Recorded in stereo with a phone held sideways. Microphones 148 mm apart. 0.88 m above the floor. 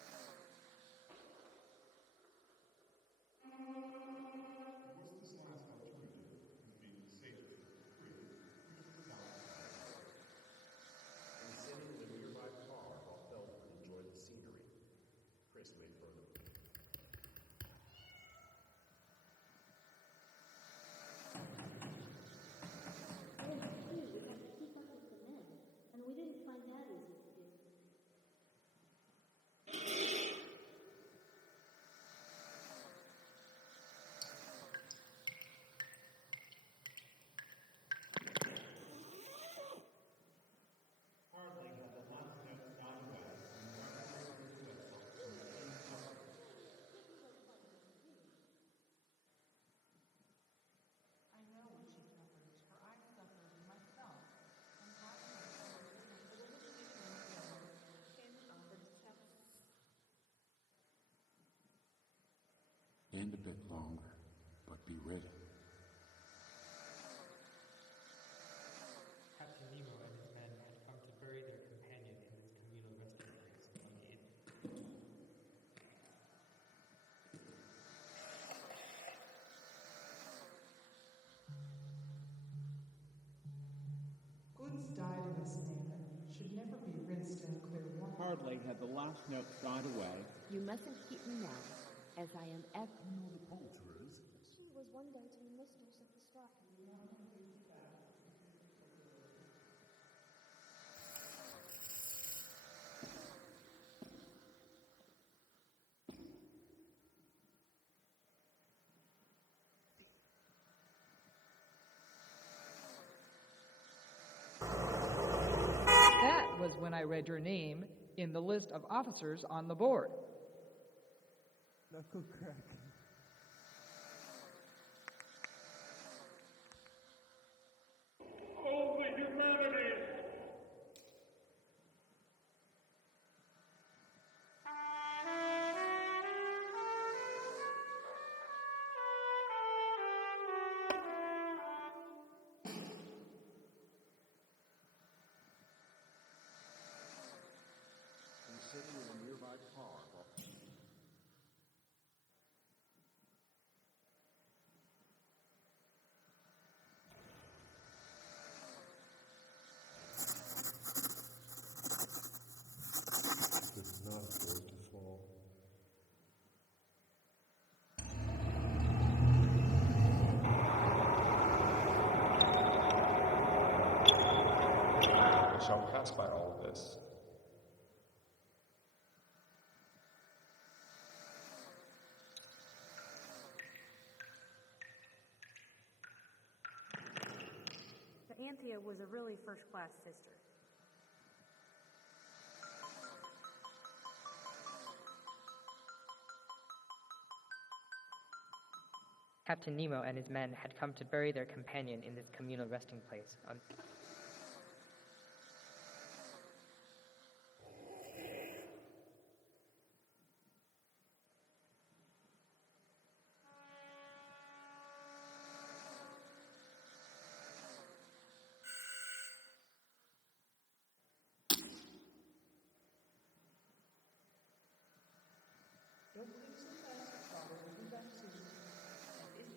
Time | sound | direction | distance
1.1 | a dropped coin | 10° right (ahead or behind) | 8.5 m
3.4 | a violin | 70° left (ahead or behind) | 8 m
4.8 | a man speaking | 65° right (ahead or behind) | 7 m
11.4 | a man speaking | 75° left (ahead or behind) | 3.5 m
16.4 | typing on a keyboard | 75° right (ahead or behind) | 3 m
17.9 | a cat meowing | 80° left | 8.5 m
21.3 | a gunshot | 15° left (ahead or behind) | 3.5 m
23.3 | a woman speaking | 45° left (ahead or behind) | 2.5 m
29.7 | dishes clattering | 55° right (ahead or behind) | 1.5 m
34.2 | dripping | 30° right (ahead or behind) | 1.8 m
38.8 | a zipper | 50° right (ahead or behind) | 0.6 m
41.3 | a woman speaking | 65° right (ahead or behind) | 6.5 m
45.1 | a woman speaking | 35° left (ahead or behind) | 3.5 m
51.3 | a woman speaking | 30° left (ahead or behind) | 5.5 m
56.3 | a woman speaking | 55° left (ahead or behind) | 3.5 m
59.2 | a whoosh | 80° left | 6.5 m
63.1 | a man speaking | 30° left (ahead or behind) | 1.0 m
69.4 | a man speaking | 60° left (ahead or behind) | 3.5 m
73.2 | a thud | 30° left (ahead or behind) | 7 m
78.2 | a camera shutter | 70° left (ahead or behind) | 3.5 m
81.3 | a phone buzzing | centre (ahead or behind) | 6.5 m
84.5 | a woman speaking | centre (ahead or behind) | 5 m
88.2 | a woman speaking | 55° right (ahead or behind) | 0.7 m
90.5 | a woman speaking | 5° right (ahead or behind) | 1.1 m
93.0 | a man speaking | 35° left (ahead or behind) | 1.6 m
94.3 | a woman speaking | 25° right (ahead or behind) | 1.9 m
96.6 | a woman speaking | 50° right (ahead or behind) | 6 m
101.0 | tape being pulled | 70° right (ahead or behind) | 3.5 m
103.0 | a squeak | 35° right (ahead or behind) | 5.5 m
109.9 | whispering | 20° right (ahead or behind) | 0.7 m
114.6 | a car horn | 20° right (ahead or behind) | 2.5 m
116.2 | a woman speaking | 5° right (ahead or behind) | 0.6 m
121.9 | a crack | 20° left (ahead or behind) | 0.6 m
128.2 | a shout | 65° right (ahead or behind) | 2.5 m
130.9 | a finger snap | 35° right (ahead or behind) | 8.5 m
134.7 | a trumpet | 55° left (ahead or behind) | 2.5 m
140.9 | tapping | 55° left (ahead or behind) | 1.1 m
142.7 | a snare drum | 70° left (ahead or behind) | 6.5 m
148.5 | a man speaking | 30° right (ahead or behind) | 1.5 m
150.4 | a clunk | 35° right (ahead or behind) | 7 m
157.1 | an explosion | 50° left (ahead or behind) | 9.5 m
160.1 | writing | 25° right (ahead or behind) | 0.6 m
163.6 | a man speaking | 50° left (ahead or behind) | 1.6 m
168.0 | a siren | 80° left | 5.5 m
170.4 | a doorbell | 65° left (ahead or behind) | 4 m
175.5 | a man speaking | 50° left (ahead or behind) | 2 m
182.4 | dripping | 50° left (ahead or behind) | 5.5 m
188.3 | a woman speaking | 20° left (ahead or behind) | 0.9 m
192.6 | a ringtone | 20° left (ahead or behind) | 1.7 m
199.5 | a man speaking | 10° left (ahead or behind) | 0.5 m
203.7 | tapping | 70° right (ahead or behind) | 10 m
207.6 | a zipper | 75° right (ahead or behind) | 2.5 m
213.4 | a trumpet | 45° left (ahead or behind) | 3.5 m
218.6 | a doorbell | 15° right (ahead or behind) | 1.1 m
221.5 | breaking glass | 35° left (ahead or behind) | 1.4 m
226.1 | a woman speaking | 70° left (ahead or behind) | 4.5 m